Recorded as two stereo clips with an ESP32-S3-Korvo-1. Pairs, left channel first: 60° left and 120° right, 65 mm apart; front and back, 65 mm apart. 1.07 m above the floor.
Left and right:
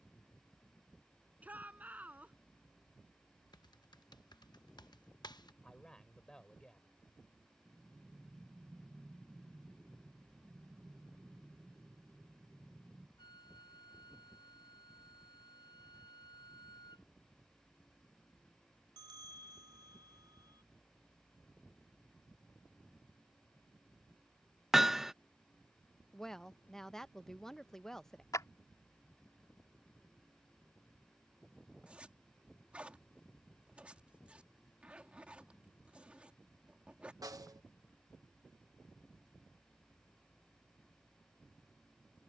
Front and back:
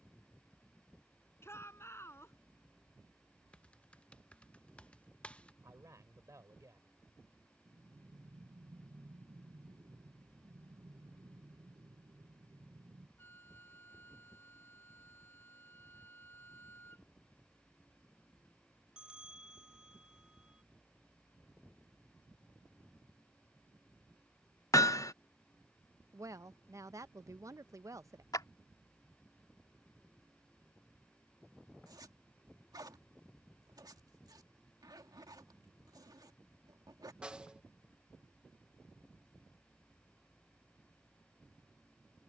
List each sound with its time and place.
1.4 s a shout: 50° right
3.5 s typing on a keyboard: 70° left
5.6 s a man speaking: 140° left
7.7 s breathing: 175° right
13.2 s a flute: 60° left
19.0 s a bell: 105° right
24.7 s hammering: 35° right
26.1 s a woman speaking: 145° left
28.3 s a clap: 25° left
31.9 s a zipper: 170° left
37.2 s a snare drum: 105° right